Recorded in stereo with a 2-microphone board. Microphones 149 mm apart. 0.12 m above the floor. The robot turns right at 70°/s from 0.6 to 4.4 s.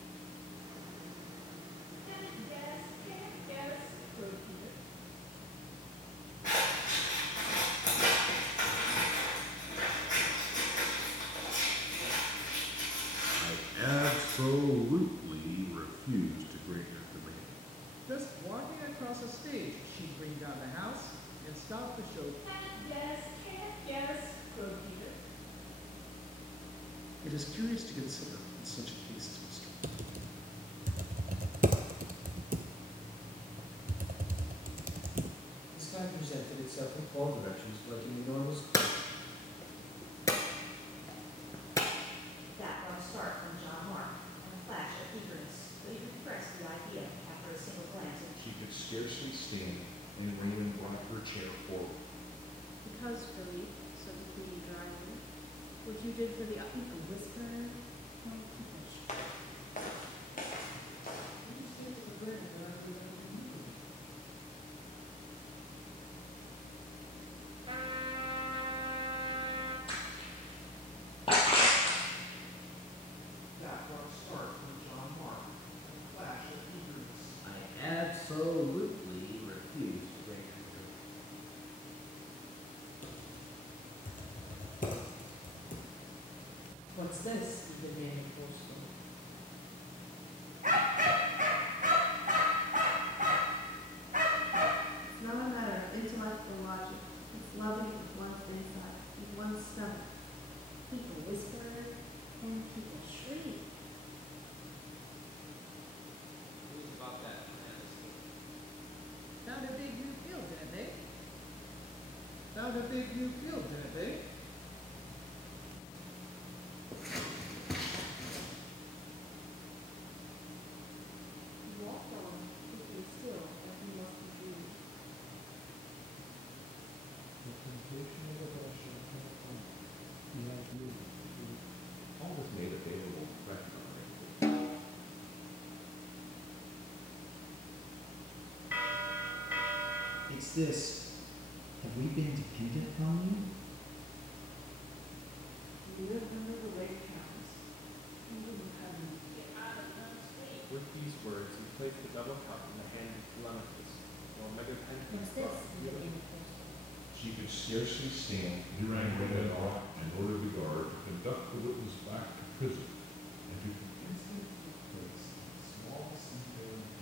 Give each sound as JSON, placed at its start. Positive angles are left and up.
{"t": 2.0, "sound": "a woman speaking", "azimuth_deg": -120, "distance_m": 3.5}
{"t": 6.4, "sound": "scissors", "side_deg": 55, "distance_m": 4.0}
{"t": 13.4, "sound": "a man speaking", "side_deg": -20, "distance_m": 1.1}
{"t": 18.1, "sound": "a woman speaking", "side_deg": -15, "distance_m": 1.4}
{"t": 22.4, "sound": "a woman speaking", "side_deg": 40, "distance_m": 4.0}
{"t": 27.2, "sound": "a man speaking", "side_deg": 0, "distance_m": 1.6}
{"t": 29.8, "sound": "typing on a keyboard", "side_deg": -80, "distance_m": 0.6}
{"t": 35.8, "sound": "a man speaking", "side_deg": 35, "distance_m": 3.0}
{"t": 38.7, "sound": "hammering", "side_deg": 20, "distance_m": 1.2}
{"t": 42.6, "sound": "a man speaking", "side_deg": 10, "distance_m": 3.5}
{"t": 48.4, "sound": "a man speaking", "side_deg": 35, "distance_m": 2.0}
{"t": 52.9, "sound": "a woman speaking", "side_deg": 20, "distance_m": 1.5}
{"t": 56.7, "sound": "a woman speaking", "side_deg": -15, "distance_m": 1.7}
{"t": 59.1, "sound": "footsteps", "side_deg": 50, "distance_m": 2.5}
{"t": 61.5, "sound": "a man speaking", "side_deg": 75, "distance_m": 4.5}
{"t": 67.7, "sound": "a trumpet", "side_deg": -40, "distance_m": 0.8}
{"t": 69.9, "sound": "crushing", "side_deg": 35, "distance_m": 3.0}
{"t": 73.6, "sound": "a man speaking", "side_deg": 55, "distance_m": 3.0}
{"t": 77.4, "sound": "a man speaking", "side_deg": 20, "distance_m": 1.6}
{"t": 83.0, "sound": "typing on a keyboard", "side_deg": 65, "distance_m": 1.7}
{"t": 87.0, "sound": "a woman speaking", "side_deg": 60, "distance_m": 3.5}
{"t": 90.6, "sound": "a dog barking", "side_deg": -60, "distance_m": 1.9}
{"t": 95.0, "sound": "a woman speaking", "side_deg": 25, "distance_m": 2.0}
{"t": 100.9, "sound": "a woman speaking", "side_deg": -15, "distance_m": 3.5}
{"t": 106.7, "sound": "a man speaking", "side_deg": 10, "distance_m": 3.5}
{"t": 109.5, "sound": "a woman speaking", "side_deg": -10, "distance_m": 1.3}
{"t": 112.5, "sound": "a woman speaking", "side_deg": 20, "distance_m": 1.4}
{"t": 116.9, "sound": "scissors", "side_deg": 0, "distance_m": 1.9}
{"t": 121.7, "sound": "a woman speaking", "side_deg": -35, "distance_m": 2.0}
{"t": 127.4, "sound": "a man speaking", "side_deg": 75, "distance_m": 4.5}
{"t": 132.2, "sound": "a man speaking", "side_deg": 50, "distance_m": 1.9}
{"t": 134.4, "sound": "a snare drum", "side_deg": 20, "distance_m": 0.6}
{"t": 138.7, "sound": "a bell", "side_deg": -15, "distance_m": 0.6}
{"t": 140.3, "sound": "a man speaking", "side_deg": -60, "distance_m": 3.0}
{"t": 145.8, "sound": "a woman speaking", "side_deg": 70, "distance_m": 4.5}
{"t": 149.3, "sound": "a woman speaking", "side_deg": 65, "distance_m": 3.5}
{"t": 150.7, "sound": "a man speaking", "side_deg": 35, "distance_m": 1.9}
{"t": 155.1, "sound": "a woman speaking", "side_deg": -45, "distance_m": 2.0}
{"t": 157.1, "sound": "a man speaking", "side_deg": -20, "distance_m": 3.5}
{"t": 158.7, "sound": "a man speaking", "side_deg": -50, "distance_m": 2.5}
{"t": 163.8, "sound": "a man speaking", "side_deg": 55, "distance_m": 2.5}